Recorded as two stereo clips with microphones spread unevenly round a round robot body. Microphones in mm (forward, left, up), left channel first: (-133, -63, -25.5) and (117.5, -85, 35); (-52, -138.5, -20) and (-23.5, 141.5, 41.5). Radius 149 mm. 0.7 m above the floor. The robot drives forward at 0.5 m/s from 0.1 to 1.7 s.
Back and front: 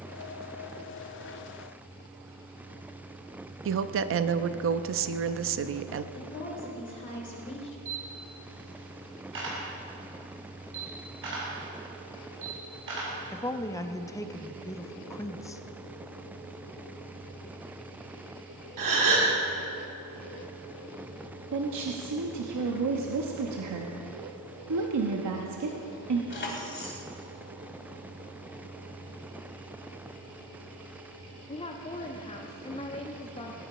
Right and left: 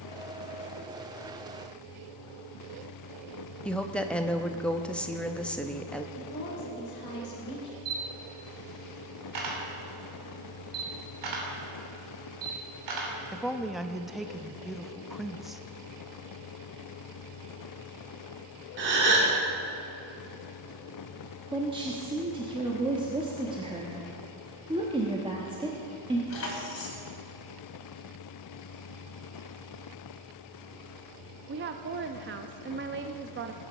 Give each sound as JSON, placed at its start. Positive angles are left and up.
{"t": 3.6, "sound": "a woman speaking", "azimuth_deg": -30, "distance_m": 0.6}
{"t": 6.1, "sound": "a woman speaking", "azimuth_deg": -145, "distance_m": 2.5}
{"t": 7.8, "sound": "a camera shutter", "azimuth_deg": 55, "distance_m": 2.5}
{"t": 13.3, "sound": "a woman speaking", "azimuth_deg": -160, "distance_m": 0.6}
{"t": 18.8, "sound": "a gasp", "azimuth_deg": 25, "distance_m": 2.0}
{"t": 21.5, "sound": "a woman speaking", "azimuth_deg": 0, "distance_m": 1.1}
{"t": 26.3, "sound": "keys jangling", "azimuth_deg": -140, "distance_m": 3.5}
{"t": 31.5, "sound": "a woman speaking", "azimuth_deg": 135, "distance_m": 0.6}